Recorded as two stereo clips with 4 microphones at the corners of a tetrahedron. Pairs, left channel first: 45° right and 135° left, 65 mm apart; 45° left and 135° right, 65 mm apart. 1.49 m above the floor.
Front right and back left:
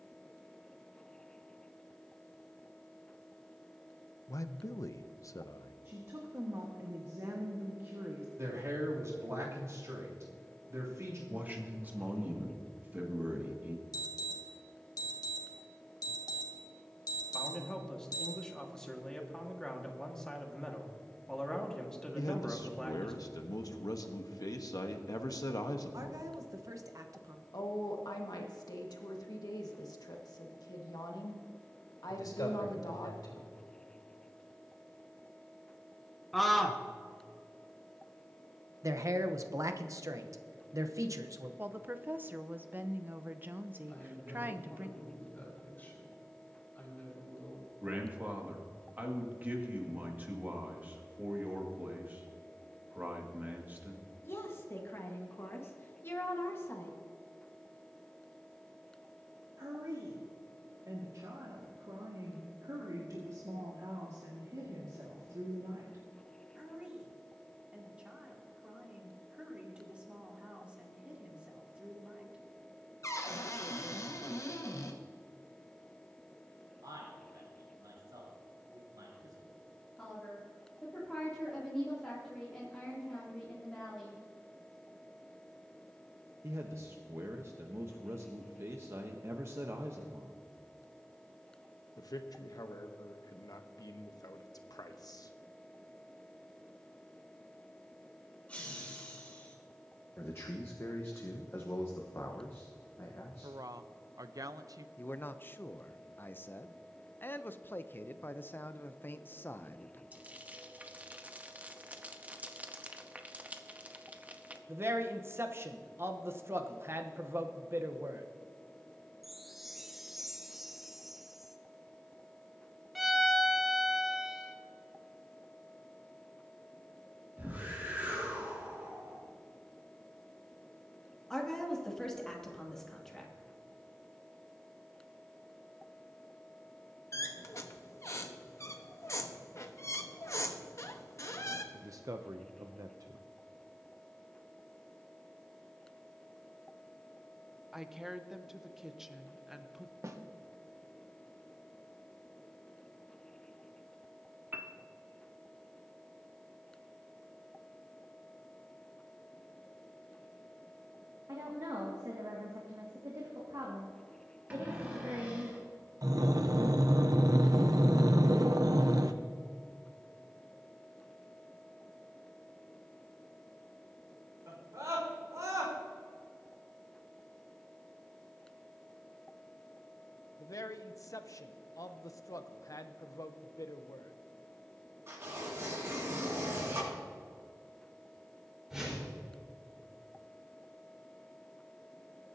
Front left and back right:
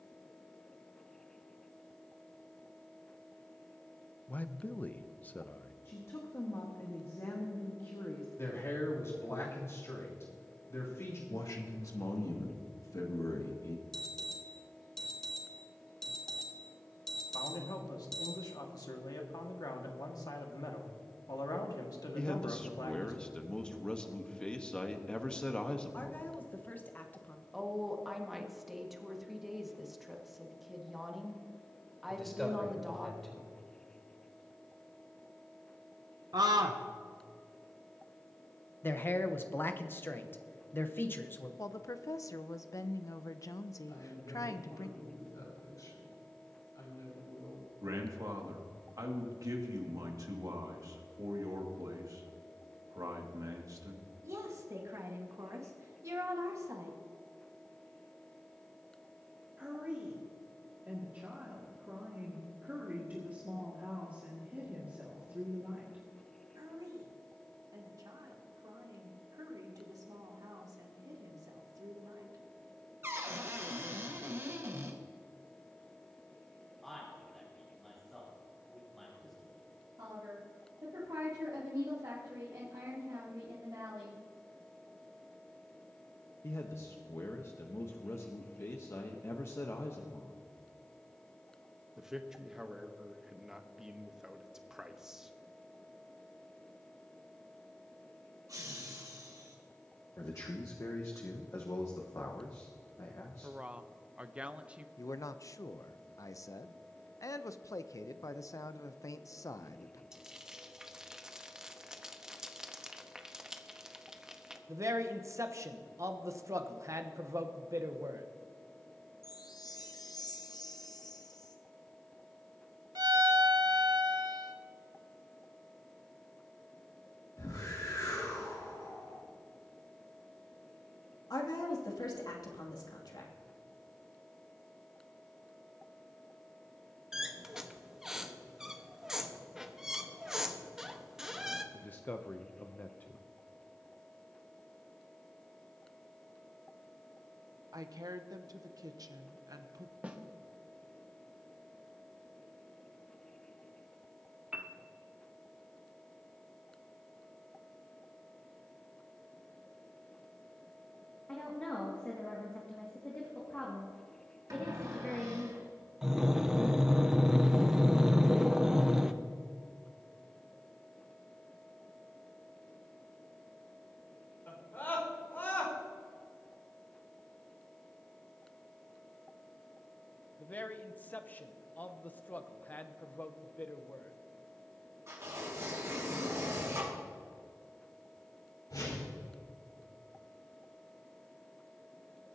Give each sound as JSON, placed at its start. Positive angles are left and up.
{"t": 4.3, "sound": "a man speaking", "azimuth_deg": -20, "distance_m": 0.6}
{"t": 5.8, "sound": "a woman speaking", "azimuth_deg": 90, "distance_m": 1.4}
{"t": 8.4, "sound": "a man speaking", "azimuth_deg": 95, "distance_m": 3.0}
{"t": 11.3, "sound": "a man speaking", "azimuth_deg": 75, "distance_m": 2.0}
{"t": 13.9, "sound": "an alarm", "azimuth_deg": -35, "distance_m": 1.9}
{"t": 17.3, "sound": "a man speaking", "azimuth_deg": 35, "distance_m": 1.7}
{"t": 22.1, "sound": "a man speaking", "azimuth_deg": -30, "distance_m": 1.1}
{"t": 25.9, "sound": "a woman speaking", "azimuth_deg": 105, "distance_m": 1.2}
{"t": 27.5, "sound": "a woman speaking", "azimuth_deg": -50, "distance_m": 1.7}
{"t": 32.1, "sound": "a man speaking", "azimuth_deg": -45, "distance_m": 3.5}
{"t": 36.3, "sound": "a scream", "azimuth_deg": -135, "distance_m": 0.7}
{"t": 38.8, "sound": "a man speaking", "azimuth_deg": 100, "distance_m": 0.9}
{"t": 41.6, "sound": "a woman speaking", "azimuth_deg": 75, "distance_m": 0.7}
{"t": 43.9, "sound": "a woman speaking", "azimuth_deg": 20, "distance_m": 5.0}
{"t": 47.8, "sound": "a man speaking", "azimuth_deg": -165, "distance_m": 2.0}
{"t": 54.2, "sound": "a woman speaking", "azimuth_deg": -95, "distance_m": 1.5}
{"t": 59.6, "sound": "a woman speaking", "azimuth_deg": 160, "distance_m": 2.0}
{"t": 66.5, "sound": "a woman speaking", "azimuth_deg": -155, "distance_m": 2.5}
{"t": 73.0, "sound": "a cupboard door", "azimuth_deg": -85, "distance_m": 1.3}
{"t": 76.8, "sound": "a man speaking", "azimuth_deg": 130, "distance_m": 4.0}
{"t": 80.0, "sound": "a woman speaking", "azimuth_deg": -125, "distance_m": 3.0}
{"t": 86.4, "sound": "a man speaking", "azimuth_deg": 90, "distance_m": 1.0}
{"t": 92.0, "sound": "a man speaking", "azimuth_deg": -55, "distance_m": 1.0}
{"t": 98.5, "sound": "laughter", "azimuth_deg": -115, "distance_m": 3.5}
{"t": 100.2, "sound": "a man speaking", "azimuth_deg": 5, "distance_m": 1.1}
{"t": 103.4, "sound": "a woman speaking", "azimuth_deg": 150, "distance_m": 0.7}
{"t": 105.0, "sound": "a man speaking", "azimuth_deg": 10, "distance_m": 0.6}
{"t": 110.1, "sound": "frying", "azimuth_deg": 160, "distance_m": 0.8}
{"t": 114.7, "sound": "a man speaking", "azimuth_deg": -175, "distance_m": 1.0}
{"t": 119.2, "sound": "a chime", "azimuth_deg": 50, "distance_m": 0.8}
{"t": 123.0, "sound": "a violin", "azimuth_deg": -135, "distance_m": 1.2}
{"t": 127.4, "sound": "a whoosh", "azimuth_deg": 75, "distance_m": 3.0}
{"t": 131.3, "sound": "a woman speaking", "azimuth_deg": 35, "distance_m": 2.5}
{"t": 137.1, "sound": "a squeak", "azimuth_deg": -55, "distance_m": 1.0}
{"t": 141.7, "sound": "a man speaking", "azimuth_deg": 105, "distance_m": 0.6}
{"t": 147.7, "sound": "a woman speaking", "azimuth_deg": -140, "distance_m": 0.9}
{"t": 150.0, "sound": "a snare drum", "azimuth_deg": 160, "distance_m": 1.1}
{"t": 154.5, "sound": "a piano", "azimuth_deg": 165, "distance_m": 1.1}
{"t": 161.3, "sound": "a woman speaking", "azimuth_deg": 115, "distance_m": 2.0}
{"t": 164.5, "sound": "a cupboard door", "azimuth_deg": -160, "distance_m": 3.0}
{"t": 166.0, "sound": "breathing", "azimuth_deg": 145, "distance_m": 0.8}
{"t": 174.5, "sound": "a scream", "azimuth_deg": 100, "distance_m": 5.0}
{"t": 180.4, "sound": "a man speaking", "azimuth_deg": -20, "distance_m": 0.8}
{"t": 185.1, "sound": "tearing paper", "azimuth_deg": 180, "distance_m": 5.0}
{"t": 188.7, "sound": "a whoosh", "azimuth_deg": 55, "distance_m": 4.5}